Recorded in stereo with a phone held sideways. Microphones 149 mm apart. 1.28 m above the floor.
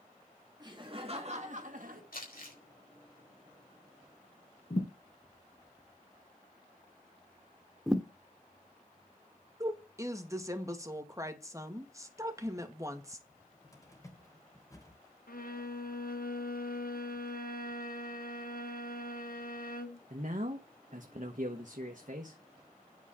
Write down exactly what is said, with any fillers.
Who is this imbecile? Cried some. Stop him at once. And now? Asked Pinocchio with a serious face.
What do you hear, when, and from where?
0.6 s laughter: 30° right (ahead or behind), 2.5 m; by 2.0 s 70° right (ahead or behind), 2 m
2.1 s crumpling: 75° left (ahead or behind), 4.5 m
4.7 s a thud: 50° left (ahead or behind), 3.5 m
7.9 s a thud: 5° right (ahead or behind), 0.9 m
9.6 s a woman speaking: 20° right (ahead or behind), 2.0 m
13.3 s a cupboard door: 25° left (ahead or behind), 3 m
15.3 s a violin: 75° left (ahead or behind), 1.1 m
20.1 s a man speaking: 55° right (ahead or behind), 1.1 m